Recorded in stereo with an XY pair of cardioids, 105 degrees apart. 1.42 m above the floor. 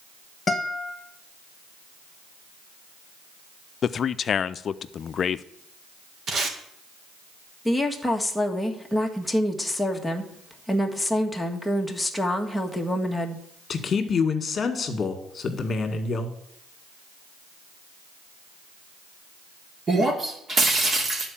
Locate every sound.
0.5 s a guitar: 35° left, 1.5 m
3.8 s a man speaking: 50° left, 0.5 m
6.3 s tape being pulled: 55° right, 1.9 m
7.7 s a woman speaking: 5° left, 1.5 m
13.7 s a man speaking: 40° left, 1.8 m
19.9 s breaking glass: 35° right, 2 m